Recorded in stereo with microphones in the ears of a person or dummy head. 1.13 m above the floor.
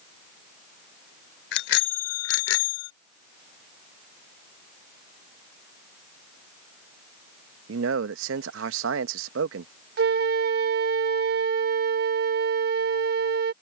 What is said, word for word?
You know that since our science has spoken,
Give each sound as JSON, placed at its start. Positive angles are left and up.
{"t": 1.5, "sound": "a bicycle bell", "side_deg": 75}
{"t": 7.7, "sound": "a man speaking", "side_deg": -75}
{"t": 10.0, "sound": "a flute", "side_deg": -50}